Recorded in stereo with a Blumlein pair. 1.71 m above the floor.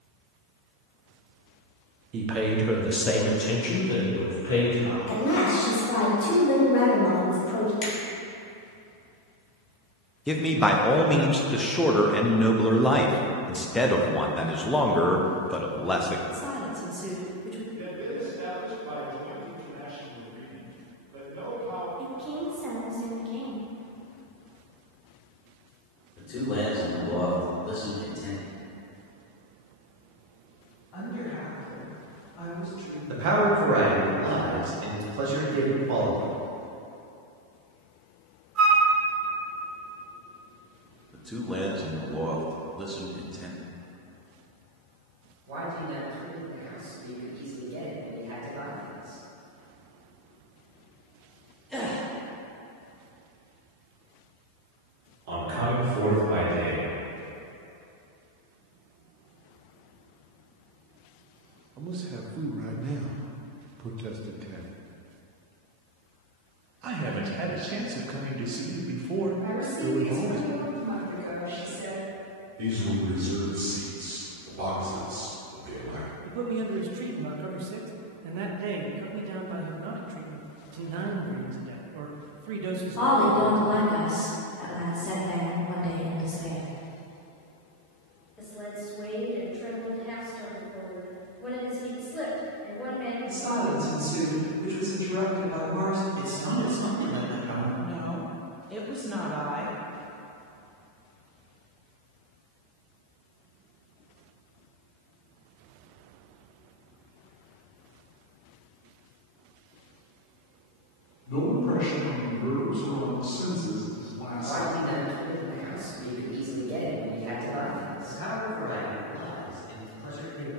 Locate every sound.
2.1 s a man speaking: 35° right, 0.7 m; by 5.0 s 65° left, 1.5 m
5.1 s a woman speaking: 50° left, 1.1 m
7.8 s a finger snap: 35° left, 1.6 m
10.3 s a man speaking: 5° left, 0.5 m
16.3 s a woman speaking: 10° right, 0.9 m
17.7 s a man speaking: 50° right, 1.6 m
22.0 s a woman speaking: 20° right, 1.0 m
26.2 s a man speaking: 30° left, 1.8 m
30.9 s a woman speaking: 30° left, 1.9 m
33.1 s a man speaking: 50° right, 0.9 m
38.6 s a flute: 35° right, 1.5 m
41.1 s a man speaking: 5° right, 0.7 m
45.5 s a man speaking: 50° right, 1.9 m
51.7 s a gasp: 5° left, 0.7 m
55.3 s a man speaking: 50° right, 1.6 m
61.8 s a man speaking: 30° right, 0.6 m
66.8 s a man speaking: 35° right, 0.5 m
69.4 s a woman speaking: 70° right, 1.3 m
72.6 s a man speaking: 45° right, 1.6 m
76.2 s a man speaking: 50° right, 0.5 m
83.0 s a woman speaking: 30° left, 1.6 m
88.4 s a woman speaking: 5° left, 1.5 m
93.2 s a woman speaking: 55° right, 1.8 m
96.2 s a man speaking: 65° right, 0.9 m
97.8 s a woman speaking: straight ahead, 0.6 m
111.3 s a man speaking: 45° left, 1.9 m
114.4 s a man speaking: 30° right, 1.6 m
118.0 s a man speaking: 65° left, 1.4 m